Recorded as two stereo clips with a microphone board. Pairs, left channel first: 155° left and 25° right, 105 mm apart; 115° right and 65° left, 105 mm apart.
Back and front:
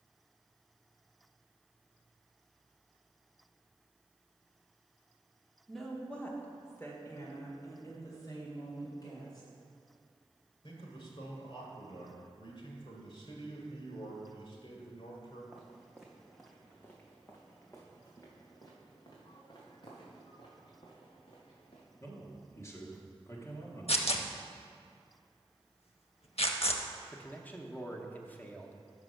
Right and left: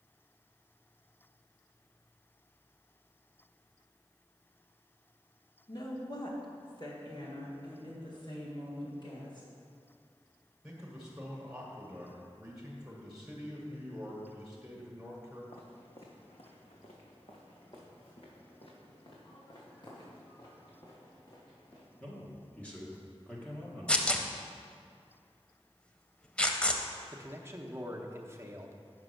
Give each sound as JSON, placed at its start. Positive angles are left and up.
{"t": 5.7, "sound": "a woman speaking", "azimuth_deg": -110, "distance_m": 1.1}
{"t": 10.6, "sound": "a man speaking", "azimuth_deg": 150, "distance_m": 1.5}
{"t": 15.5, "sound": "footsteps", "azimuth_deg": -100, "distance_m": 1.6}
{"t": 22.0, "sound": "a man speaking", "azimuth_deg": 180, "distance_m": 1.3}
{"t": 23.9, "sound": "tearing paper", "azimuth_deg": 165, "distance_m": 0.6}
{"t": 27.1, "sound": "a man speaking", "azimuth_deg": 105, "distance_m": 0.7}